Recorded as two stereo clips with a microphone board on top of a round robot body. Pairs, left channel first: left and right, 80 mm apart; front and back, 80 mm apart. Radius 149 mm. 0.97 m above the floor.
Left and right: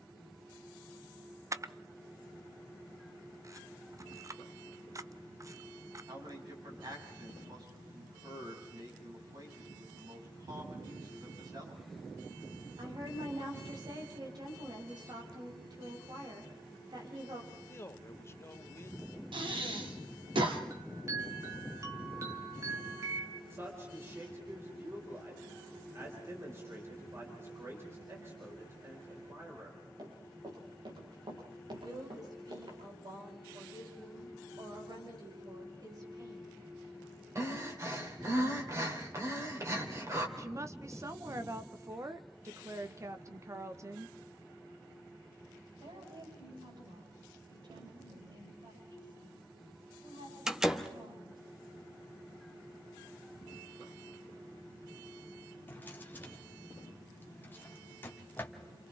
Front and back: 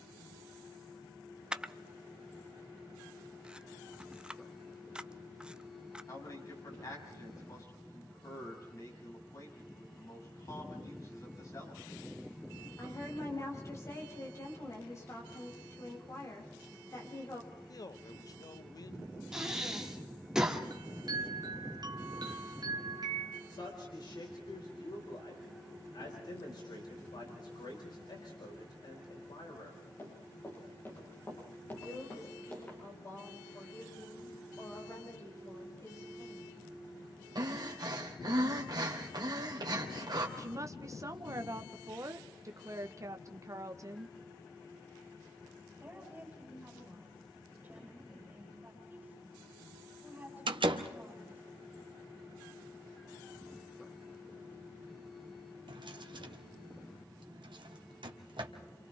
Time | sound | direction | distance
1.5 | a camera shutter | 110° right | 0.9 m
6.1 | a man speaking | 50° right | 6.5 m
12.8 | a woman speaking | 55° right | 6.5 m
17.7 | a man speaking | 35° left | 1.1 m
19.3 | breathing | 100° right | 2 m
20.7 | a chime | 140° right | 0.6 m
23.5 | a man speaking | 30° right | 4.5 m
30.0 | running footsteps | 60° right | 8.5 m
31.8 | a woman speaking | 50° right | 6.5 m
37.4 | breathing | 145° right | 3 m
40.4 | a woman speaking | 135° right | 1.0 m
45.7 | a woman speaking | 110° right | 9 m
50.5 | a door slam | 175° right | 1.2 m
55.7 | a drawer | 155° left | 1.5 m